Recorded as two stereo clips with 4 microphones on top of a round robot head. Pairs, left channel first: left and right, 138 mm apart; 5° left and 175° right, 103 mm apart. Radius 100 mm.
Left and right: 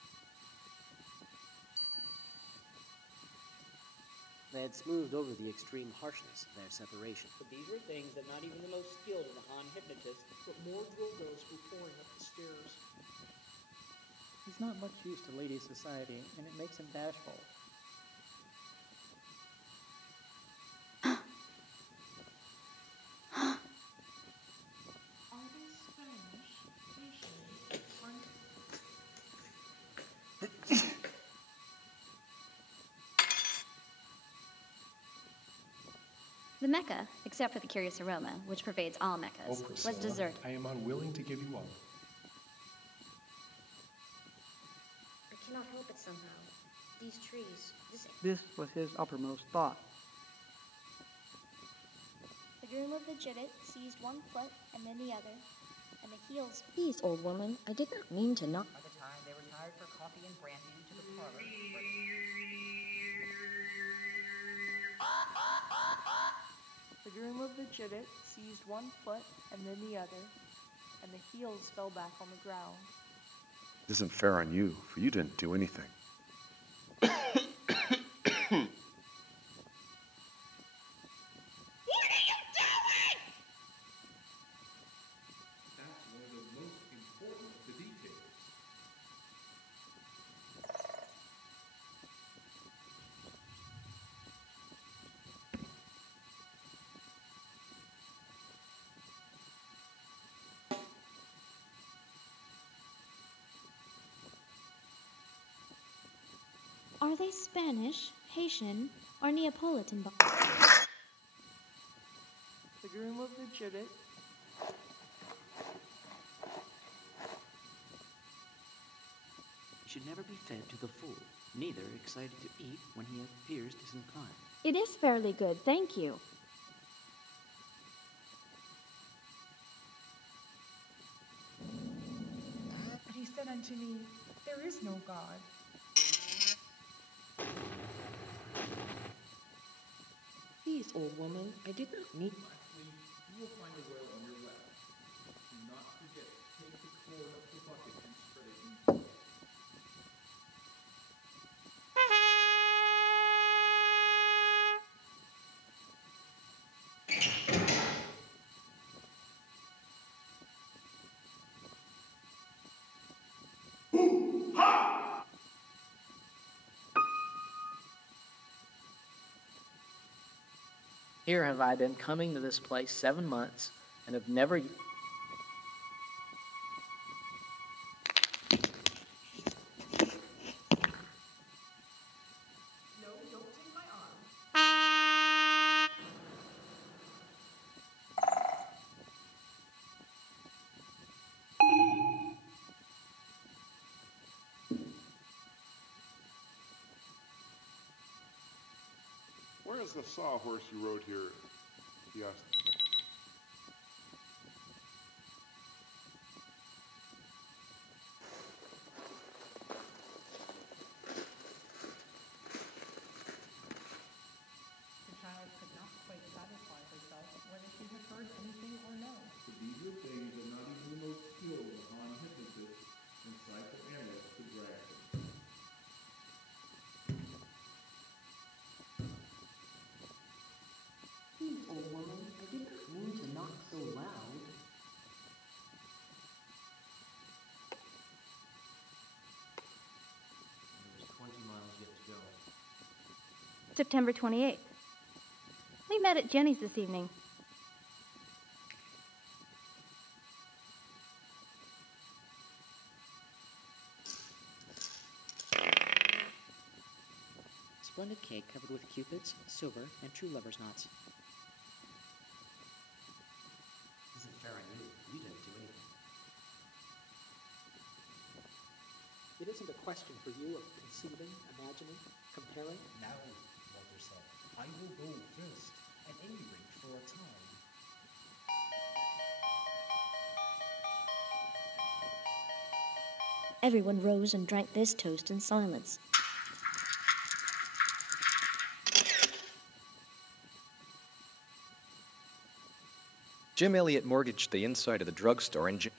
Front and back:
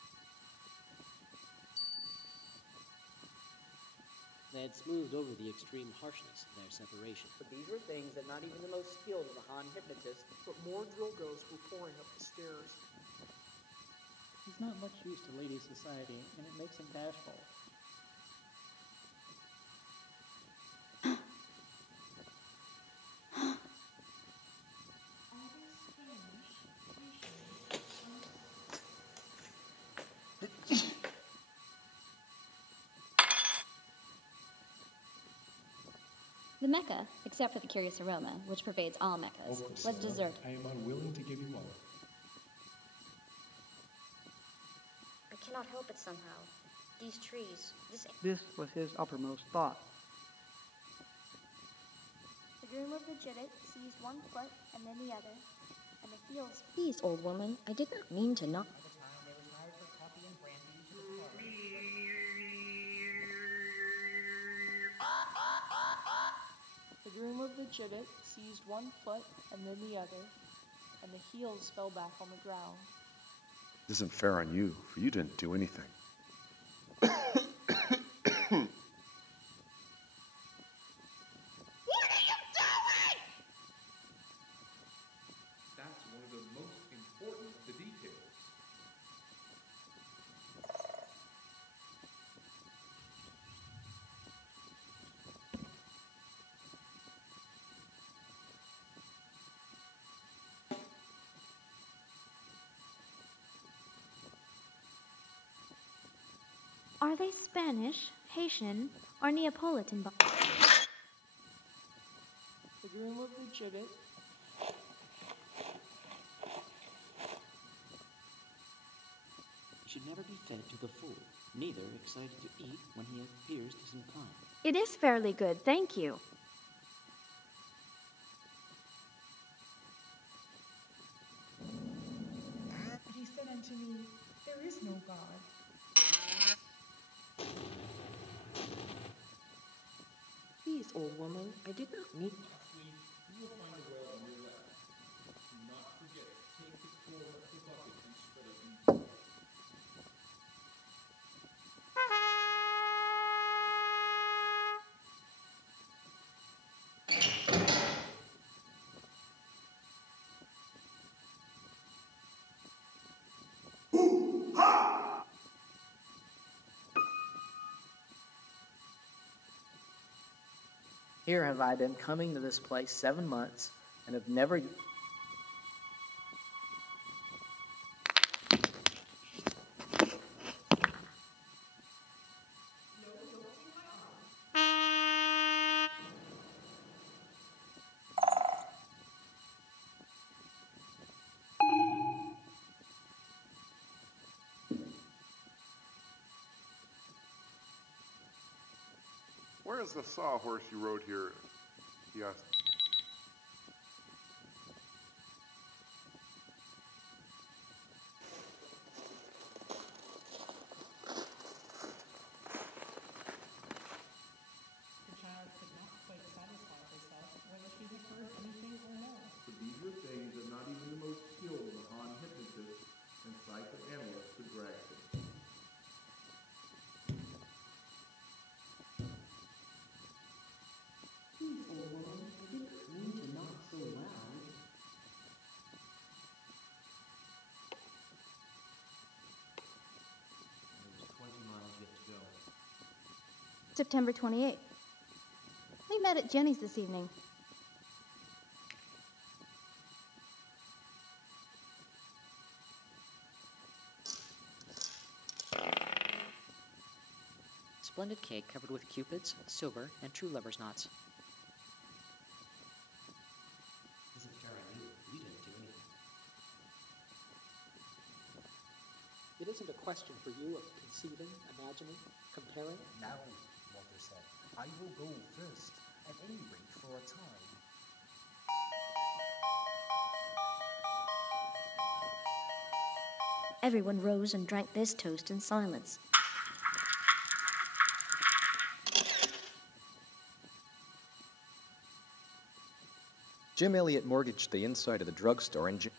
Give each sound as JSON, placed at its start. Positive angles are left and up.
{"t": 1.8, "sound": "a bell", "azimuth_deg": 20, "distance_m": 2.5}
{"t": 4.5, "sound": "a man speaking", "azimuth_deg": -25, "distance_m": 1.3}
{"t": 7.4, "sound": "a man speaking", "azimuth_deg": 60, "distance_m": 2.5}
{"t": 10.5, "sound": "a woman speaking", "azimuth_deg": 120, "distance_m": 3.0}
{"t": 14.5, "sound": "a man speaking", "azimuth_deg": -35, "distance_m": 1.5}
{"t": 21.0, "sound": "a gasp", "azimuth_deg": 0, "distance_m": 1.1}
{"t": 25.3, "sound": "a woman speaking", "azimuth_deg": 0, "distance_m": 7.5}
{"t": 27.2, "sound": "footsteps", "azimuth_deg": 70, "distance_m": 0.6}
{"t": 30.4, "sound": "a sneeze", "azimuth_deg": -25, "distance_m": 1.7}
{"t": 33.2, "sound": "cutlery clinking", "azimuth_deg": 105, "distance_m": 0.6}
{"t": 36.6, "sound": "a woman speaking", "azimuth_deg": 180, "distance_m": 1.3}
{"t": 39.5, "sound": "a man speaking", "azimuth_deg": -5, "distance_m": 4.5}
{"t": 45.3, "sound": "a woman speaking", "azimuth_deg": 100, "distance_m": 3.0}
{"t": 48.2, "sound": "a man speaking", "azimuth_deg": -140, "distance_m": 0.8}
{"t": 52.6, "sound": "a woman speaking", "azimuth_deg": -65, "distance_m": 1.6}
{"t": 56.8, "sound": "a woman speaking", "azimuth_deg": 40, "distance_m": 1.1}
{"t": 58.7, "sound": "a man speaking", "azimuth_deg": -10, "distance_m": 4.0}
{"t": 60.9, "sound": "singing", "azimuth_deg": 120, "distance_m": 5.5}
{"t": 65.0, "sound": "an alarm", "azimuth_deg": 40, "distance_m": 4.0}
{"t": 67.0, "sound": "a woman speaking", "azimuth_deg": 165, "distance_m": 1.6}
{"t": 73.9, "sound": "a man speaking", "azimuth_deg": -35, "distance_m": 1.0}
{"t": 77.0, "sound": "a cough", "azimuth_deg": 180, "distance_m": 0.6}
{"t": 81.9, "sound": "a shout", "azimuth_deg": 50, "distance_m": 3.5}
{"t": 85.8, "sound": "a man speaking", "azimuth_deg": 110, "distance_m": 9.0}
{"t": 90.6, "sound": "a bird", "azimuth_deg": -135, "distance_m": 0.9}
{"t": 92.9, "sound": "a bird", "azimuth_deg": 25, "distance_m": 9.5}
{"t": 95.5, "sound": "a thud", "azimuth_deg": -130, "distance_m": 1.9}
{"t": 100.7, "sound": "a snare drum", "azimuth_deg": -40, "distance_m": 1.4}
{"t": 107.0, "sound": "a woman speaking", "azimuth_deg": 75, "distance_m": 1.0}
{"t": 110.2, "sound": "a door slam", "azimuth_deg": 20, "distance_m": 0.6}
{"t": 112.8, "sound": "a woman speaking", "azimuth_deg": -170, "distance_m": 1.6}
{"t": 114.2, "sound": "a drawer", "azimuth_deg": 160, "distance_m": 1.1}
{"t": 119.8, "sound": "a man speaking", "azimuth_deg": 175, "distance_m": 2.0}
{"t": 124.6, "sound": "a woman speaking", "azimuth_deg": 85, "distance_m": 0.6}
{"t": 131.6, "sound": "a phone buzzing", "azimuth_deg": 55, "distance_m": 0.9}
{"t": 133.1, "sound": "a woman speaking", "azimuth_deg": -10, "distance_m": 4.0}
{"t": 136.0, "sound": "a squeak", "azimuth_deg": 110, "distance_m": 0.7}
{"t": 137.4, "sound": "an explosion", "azimuth_deg": 15, "distance_m": 2.0}
{"t": 140.7, "sound": "a woman speaking", "azimuth_deg": -85, "distance_m": 1.6}
{"t": 142.4, "sound": "a man speaking", "azimuth_deg": 170, "distance_m": 8.0}
{"t": 148.9, "sound": "knocking", "azimuth_deg": 145, "distance_m": 0.5}
{"t": 152.0, "sound": "a trumpet", "azimuth_deg": -60, "distance_m": 0.5}
{"t": 157.1, "sound": "a door slam", "azimuth_deg": 140, "distance_m": 8.5}
{"t": 163.9, "sound": "a shout", "azimuth_deg": 160, "distance_m": 0.8}
{"t": 166.9, "sound": "a piano", "azimuth_deg": -10, "distance_m": 1.3}
{"t": 171.3, "sound": "a man speaking", "azimuth_deg": 15, "distance_m": 1.2}
{"t": 174.8, "sound": "a violin", "azimuth_deg": 160, "distance_m": 2.0}
{"t": 178.1, "sound": "a crack", "azimuth_deg": 105, "distance_m": 1.6}
{"t": 182.9, "sound": "a woman speaking", "azimuth_deg": -15, "distance_m": 6.5}
{"t": 184.5, "sound": "a trumpet", "azimuth_deg": 0, "distance_m": 1.8}
{"t": 186.0, "sound": "an explosion", "azimuth_deg": 5, "distance_m": 6.5}
{"t": 188.2, "sound": "a bird", "azimuth_deg": 150, "distance_m": 2.0}
{"t": 191.6, "sound": "an alarm", "azimuth_deg": -70, "distance_m": 1.5}
{"t": 194.7, "sound": "a thud", "azimuth_deg": 150, "distance_m": 5.0}
{"t": 199.7, "sound": "a man speaking", "azimuth_deg": 125, "distance_m": 1.8}
{"t": 202.5, "sound": "an alarm clock", "azimuth_deg": 40, "distance_m": 1.8}
{"t": 208.2, "sound": "footsteps", "azimuth_deg": -160, "distance_m": 2.5}
{"t": 215.1, "sound": "a woman speaking", "azimuth_deg": -175, "distance_m": 5.0}
{"t": 219.5, "sound": "a man speaking", "azimuth_deg": 75, "distance_m": 6.5}
{"t": 225.1, "sound": "a thud", "azimuth_deg": 165, "distance_m": 3.5}
{"t": 231.4, "sound": "a woman speaking", "azimuth_deg": -10, "distance_m": 6.0}
{"t": 237.7, "sound": "chopping", "azimuth_deg": 20, "distance_m": 2.5}
{"t": 240.8, "sound": "a man speaking", "azimuth_deg": 30, "distance_m": 8.0}
{"t": 243.8, "sound": "a woman speaking", "azimuth_deg": -15, "distance_m": 0.8}
{"t": 248.7, "sound": "a finger snap", "azimuth_deg": 95, "distance_m": 4.5}
{"t": 254.1, "sound": "tapping", "azimuth_deg": 130, "distance_m": 7.0}
{"t": 255.5, "sound": "a dropped coin", "azimuth_deg": -60, "distance_m": 0.8}
{"t": 257.8, "sound": "a man speaking", "azimuth_deg": 95, "distance_m": 1.0}
{"t": 264.1, "sound": "a man speaking", "azimuth_deg": 20, "distance_m": 8.5}
{"t": 269.4, "sound": "a man speaking", "azimuth_deg": 150, "distance_m": 2.0}
{"t": 272.9, "sound": "a man speaking", "azimuth_deg": 60, "distance_m": 3.5}
{"t": 278.5, "sound": "a ringtone", "azimuth_deg": 70, "distance_m": 3.0}
{"t": 283.6, "sound": "a woman speaking", "azimuth_deg": -85, "distance_m": 0.9}
{"t": 286.1, "sound": "a rattle", "azimuth_deg": 110, "distance_m": 2.5}
{"t": 288.9, "sound": "a camera shutter", "azimuth_deg": -130, "distance_m": 1.8}
{"t": 293.6, "sound": "a man speaking", "azimuth_deg": 0, "distance_m": 0.7}